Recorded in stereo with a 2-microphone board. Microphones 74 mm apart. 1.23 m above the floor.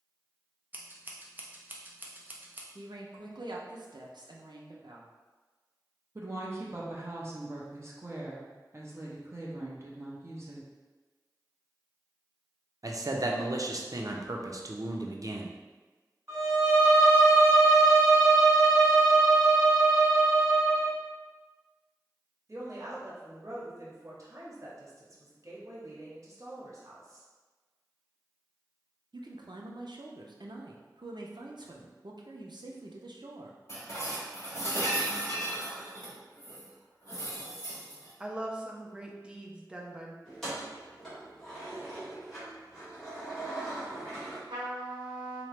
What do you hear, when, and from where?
0.7 s scissors: 25° right (ahead or behind), 0.6 m
2.8 s a woman speaking: 75° right (ahead or behind), 0.7 m
6.2 s a woman speaking: 35° right (ahead or behind), 0.8 m
12.8 s a man speaking: 50° right (ahead or behind), 0.5 m
16.3 s a violin: 35° right (ahead or behind), 1.1 m
22.5 s a woman speaking: 45° right (ahead or behind), 0.9 m
29.1 s a man speaking: 75° right (ahead or behind), 0.6 m
33.7 s dishes clattering: 35° left (ahead or behind), 1.8 m
38.2 s a woman speaking: 15° right (ahead or behind), 0.6 m
40.2 s keys jangling: 5° left (ahead or behind), 1.9 m
44.5 s a trumpet: 90° right, 1.0 m